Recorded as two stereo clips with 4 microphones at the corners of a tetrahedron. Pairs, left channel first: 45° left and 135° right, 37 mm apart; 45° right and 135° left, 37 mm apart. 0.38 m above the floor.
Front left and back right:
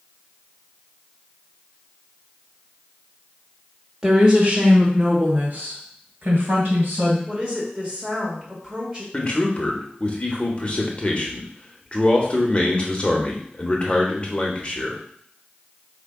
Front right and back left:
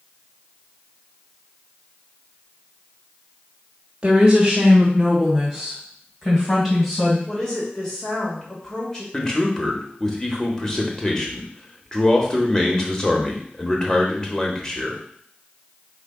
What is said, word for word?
There is a shame of nobleness, confronting sudden... What is it, this sound, approaching? The trooper, with equal precipitation, drew off the remains of his army and retired into Lancashire.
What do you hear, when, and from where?
4.0 s a woman speaking: 160° left, 0.9 m; by 7.2 s 120° right, 2 m
7.3 s a woman speaking: 110° right, 1.5 m
9.1 s a man speaking: 15° left, 0.9 m